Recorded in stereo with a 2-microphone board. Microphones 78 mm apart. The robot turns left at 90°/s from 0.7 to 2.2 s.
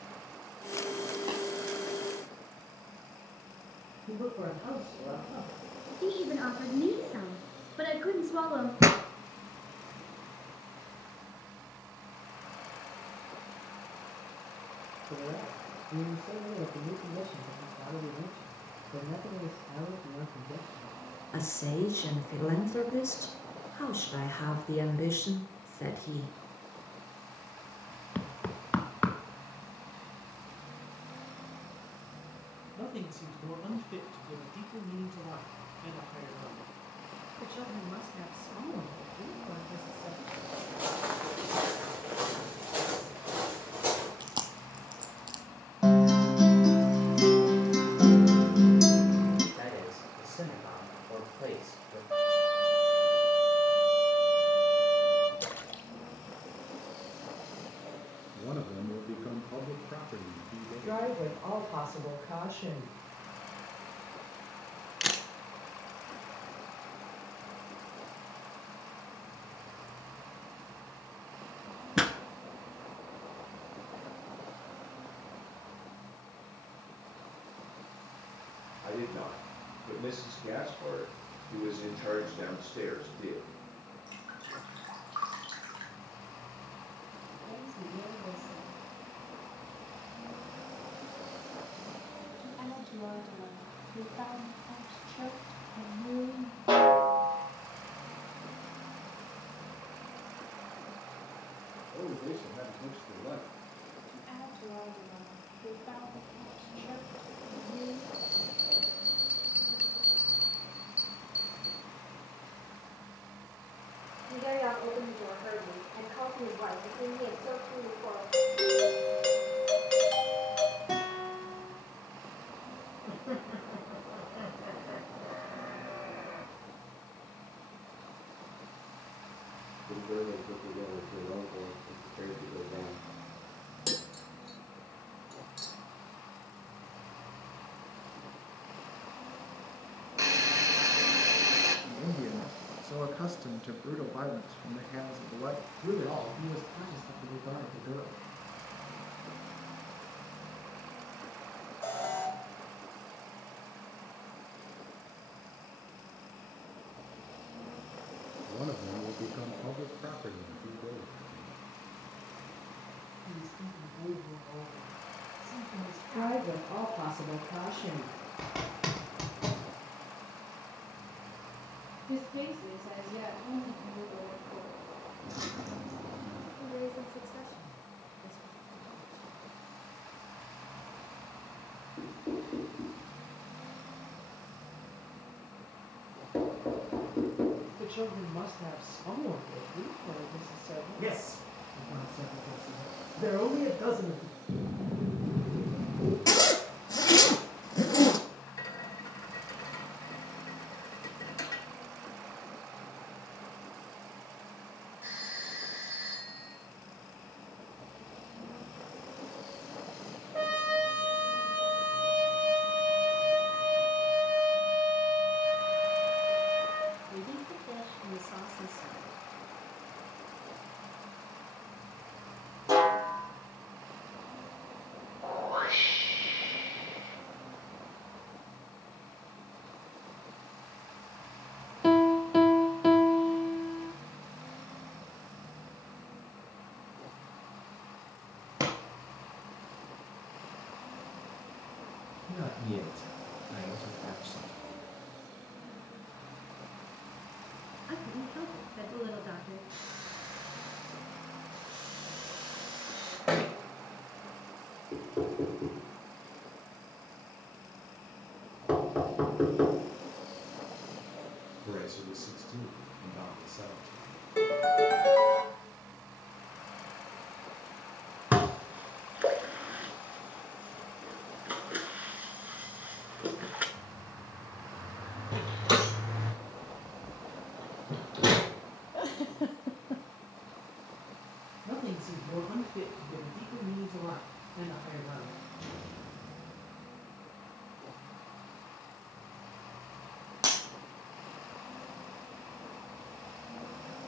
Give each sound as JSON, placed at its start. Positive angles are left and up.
{"t": 1.3, "sound": "tapping", "side_deg": -80, "distance_m": 2.5}
{"t": 4.1, "sound": "a man speaking", "side_deg": -60, "distance_m": 4.5}
{"t": 6.0, "sound": "a woman speaking", "side_deg": 0, "distance_m": 1.3}
{"t": 8.8, "sound": "a pop", "side_deg": -40, "distance_m": 0.6}
{"t": 15.1, "sound": "a man speaking", "side_deg": -50, "distance_m": 2.5}
{"t": 21.3, "sound": "a woman speaking", "side_deg": 35, "distance_m": 1.5}
{"t": 28.1, "sound": "knocking", "side_deg": 25, "distance_m": 0.9}
{"t": 32.8, "sound": "a man speaking", "side_deg": -5, "distance_m": 3.0}
{"t": 37.4, "sound": "a woman speaking", "side_deg": -20, "distance_m": 1.4}
{"t": 40.3, "sound": "footsteps", "side_deg": -20, "distance_m": 1.6}
{"t": 44.2, "sound": "chewing", "side_deg": -70, "distance_m": 0.7}
{"t": 45.8, "sound": "a guitar", "side_deg": -5, "distance_m": 1.5}
{"t": 49.5, "sound": "a man speaking", "side_deg": -45, "distance_m": 5.5}
{"t": 52.1, "sound": "a trumpet", "side_deg": -10, "distance_m": 3.0}
{"t": 55.4, "sound": "a splash", "side_deg": 25, "distance_m": 0.5}
{"t": 58.4, "sound": "a man speaking", "side_deg": 15, "distance_m": 1.3}
{"t": 60.8, "sound": "a woman speaking", "side_deg": -30, "distance_m": 4.0}
{"t": 65.0, "sound": "a camera shutter", "side_deg": 0, "distance_m": 1.1}
{"t": 72.0, "sound": "a pop", "side_deg": -5, "distance_m": 0.9}
{"t": 78.8, "sound": "a man speaking", "side_deg": -70, "distance_m": 4.5}
{"t": 84.1, "sound": "dripping", "side_deg": -80, "distance_m": 1.5}
{"t": 87.5, "sound": "a woman speaking", "side_deg": -45, "distance_m": 4.5}
{"t": 92.4, "sound": "a woman speaking", "side_deg": 0, "distance_m": 3.5}
{"t": 96.7, "sound": "a snare drum", "side_deg": -65, "distance_m": 4.0}
{"t": 101.9, "sound": "a man speaking", "side_deg": -15, "distance_m": 2.5}
{"t": 104.1, "sound": "a woman speaking", "side_deg": 20, "distance_m": 3.0}
{"t": 108.1, "sound": "a bell", "side_deg": -20, "distance_m": 0.6}
{"t": 114.3, "sound": "a woman speaking", "side_deg": -70, "distance_m": 5.5}
{"t": 118.3, "sound": "a doorbell", "side_deg": 10, "distance_m": 1.6}
{"t": 120.9, "sound": "a guitar", "side_deg": -10, "distance_m": 4.0}
{"t": 123.0, "sound": "laughter", "side_deg": -35, "distance_m": 3.5}
{"t": 129.9, "sound": "a man speaking", "side_deg": -30, "distance_m": 3.5}
{"t": 133.9, "sound": "tapping", "side_deg": 5, "distance_m": 2.0}
{"t": 140.2, "sound": "a hiss", "side_deg": -45, "distance_m": 0.8}
{"t": 141.9, "sound": "a man speaking", "side_deg": 0, "distance_m": 1.3}
{"t": 145.8, "sound": "a man speaking", "side_deg": -70, "distance_m": 4.5}
{"t": 151.8, "sound": "an alarm", "side_deg": 30, "distance_m": 0.9}
{"t": 158.5, "sound": "a man speaking", "side_deg": -35, "distance_m": 1.3}
{"t": 163.3, "sound": "a woman speaking", "side_deg": -5, "distance_m": 3.5}
{"t": 166.1, "sound": "a woman speaking", "side_deg": -60, "distance_m": 2.0}
{"t": 168.4, "sound": "a zipper", "side_deg": -5, "distance_m": 4.0}
{"t": 172.1, "sound": "a woman speaking", "side_deg": -60, "distance_m": 3.5}
{"t": 175.2, "sound": "a splash", "side_deg": -50, "distance_m": 2.5}
{"t": 176.6, "sound": "a woman speaking", "side_deg": 35, "distance_m": 1.6}
{"t": 182.0, "sound": "knocking", "side_deg": 10, "distance_m": 1.3}
{"t": 187.8, "sound": "a woman speaking", "side_deg": -20, "distance_m": 3.0}
{"t": 191.0, "sound": "a man speaking", "side_deg": -35, "distance_m": 1.9}
{"t": 194.5, "sound": "breathing", "side_deg": -50, "distance_m": 1.5}
{"t": 196.3, "sound": "a zipper", "side_deg": 50, "distance_m": 0.9}
{"t": 198.5, "sound": "a rattle", "side_deg": 50, "distance_m": 0.8}
{"t": 205.0, "sound": "a phone ringing", "side_deg": -25, "distance_m": 5.0}
{"t": 210.3, "sound": "a trumpet", "side_deg": -15, "distance_m": 1.0}
{"t": 217.1, "sound": "a woman speaking", "side_deg": -25, "distance_m": 1.8}
{"t": 222.7, "sound": "a snare drum", "side_deg": -50, "distance_m": 3.5}
{"t": 225.2, "sound": "a whoosh", "side_deg": -45, "distance_m": 5.5}
{"t": 231.8, "sound": "a piano", "side_deg": 0, "distance_m": 0.7}
{"t": 238.6, "sound": "a pop", "side_deg": -50, "distance_m": 1.8}
{"t": 242.3, "sound": "a man speaking", "side_deg": 0, "distance_m": 3.0}
{"t": 247.9, "sound": "a woman speaking", "side_deg": -20, "distance_m": 1.4}
{"t": 249.7, "sound": "a squeak", "side_deg": -85, "distance_m": 2.5}
{"t": 253.3, "sound": "a thud", "side_deg": -5, "distance_m": 3.5}
{"t": 254.9, "sound": "knocking", "side_deg": -15, "distance_m": 0.8}
{"t": 261.6, "sound": "a man speaking", "side_deg": -50, "distance_m": 2.5}
{"t": 264.4, "sound": "a piano", "side_deg": 30, "distance_m": 1.2}
{"t": 268.3, "sound": "dishes clattering", "side_deg": -20, "distance_m": 0.8}
{"t": 273.8, "sound": "a bird", "side_deg": -45, "distance_m": 3.0}
{"t": 275.3, "sound": "a door slam", "side_deg": -65, "distance_m": 2.5}
{"t": 278.9, "sound": "a giggle", "side_deg": 60, "distance_m": 1.1}
{"t": 281.6, "sound": "a man speaking", "side_deg": -60, "distance_m": 3.5}
{"t": 285.6, "sound": "an explosion", "side_deg": 10, "distance_m": 2.5}
{"t": 290.4, "sound": "breaking glass", "side_deg": -55, "distance_m": 2.5}